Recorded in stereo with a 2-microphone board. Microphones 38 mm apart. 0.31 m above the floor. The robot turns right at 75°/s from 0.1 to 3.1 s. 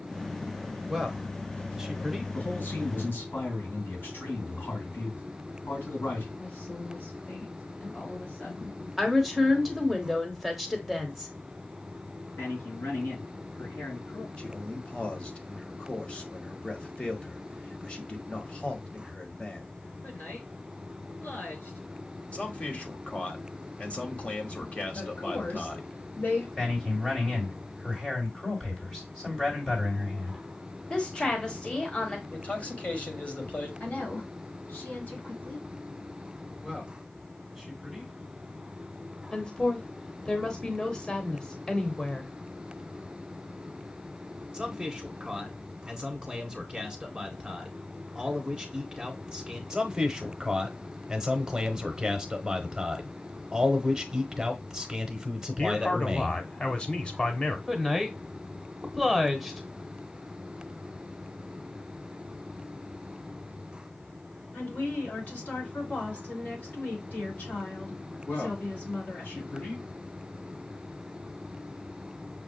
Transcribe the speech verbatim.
Well, is she pretty? The whole scene was inspiring in the extreme and hard view. Far to the right. My soul was faint, and all of a sudden. I returned to the window and fetched it thence. Annie came running in, her hair in a curl. She only paused in her course when her breath failed her, but she did not halt in her advance. Good night. Obliged. Some fish were caught, and some clams were cast up by the tide. They... Fanny came running in, her hair in curl papers, some bread and butter in her hand. This travesty on the... Intoxication is the pleasure... I know. She answered quickly. Well, is she pretty? Henceforth, there must be no sadness anywhere. Some fish were caught, and some clams were cast up by the tide, all of which eked out the skin. Some fish were caught, and some clams were cast up by the tide, all of which eked out the scanty food supply Dear that remained. Dear heart alive, how is niece by Mary? Good night. Obliged. And we are to start for Boston next week, dear child. Well, Sylvia's mother. Is she pretty?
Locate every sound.
0.9 s a man speaking: 15° right (ahead or behind), 0.8 m; by 2.2 s 5° right (ahead or behind), 0.8 m
2.3 s a man speaking: 55° left, 3 m; by 6.3 s 115° left, 3 m
6.4 s a woman speaking: 35° left (ahead or behind), 3 m
9.0 s a woman speaking: 5° right (ahead or behind), 1.1 m
12.4 s a man speaking: 65° left (ahead or behind), 3.5 m
14.4 s a man speaking: 25° left (ahead or behind), 1.2 m
20.0 s a woman speaking: 55° left (ahead or behind), 3 m
22.3 s a man speaking: 30° left (ahead or behind), 1.2 m
24.9 s a woman speaking: 45° left (ahead or behind), 1.7 m
26.6 s a man speaking: 10° left (ahead or behind), 2.5 m
30.9 s a woman speaking: 20° left (ahead or behind), 1.3 m
32.3 s a man speaking: 30° left (ahead or behind), 1.5 m
33.8 s a woman speaking: 55° left (ahead or behind), 4 m
36.6 s a man speaking: 5° right (ahead or behind), 1.4 m
39.3 s a woman speaking: 15° left (ahead or behind), 0.9 m
44.5 s a man speaking: 25° right (ahead or behind), 1.3 m
49.7 s a man speaking: 15° right (ahead or behind), 0.9 m
55.6 s a man speaking: 25° left (ahead or behind), 1.0 m
57.7 s a woman speaking: centre (ahead or behind), 1.0 m
64.5 s a woman speaking: 40° left (ahead or behind), 3 m
68.2 s a man speaking: 60° left (ahead or behind), 4 m